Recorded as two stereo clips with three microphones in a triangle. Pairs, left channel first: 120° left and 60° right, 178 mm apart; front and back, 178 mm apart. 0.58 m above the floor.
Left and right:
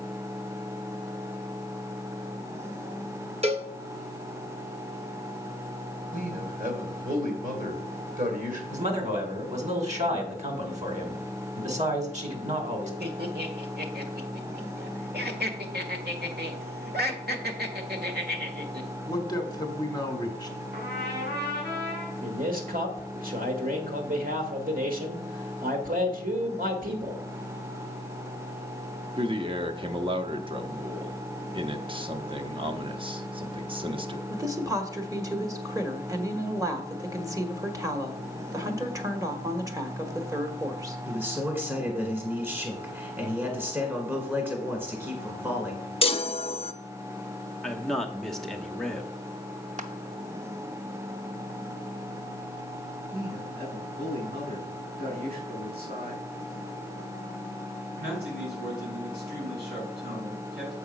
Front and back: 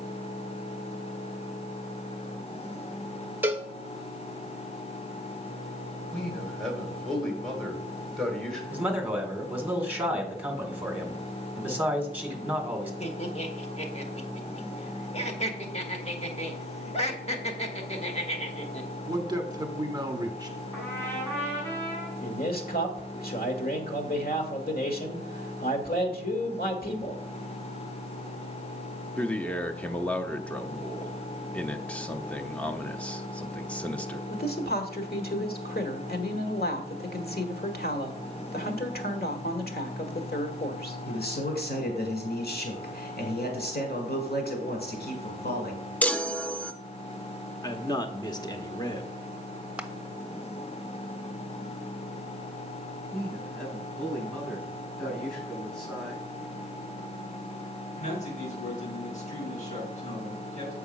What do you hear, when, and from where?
3.4 s a cowbell: 105° right, 0.8 m
6.1 s a man speaking: 85° right, 2.5 m
8.7 s a man speaking: 100° right, 1.9 m
13.0 s laughter: 50° right, 1.4 m
19.1 s a man speaking: 150° left, 1.1 m
20.7 s a trumpet: 80° right, 4.5 m
22.2 s a man speaking: 25° right, 1.6 m
29.2 s a man speaking: 75° right, 0.7 m
34.3 s a woman speaking: 10° left, 1.3 m
41.1 s a man speaking: 20° left, 1.8 m
46.0 s a chime: 80° left, 0.6 m
47.6 s a man speaking: 35° left, 0.9 m
49.8 s crushing: 95° right, 0.6 m
53.1 s a man speaking: 90° right, 4.5 m
58.0 s a man speaking: 50° right, 5.5 m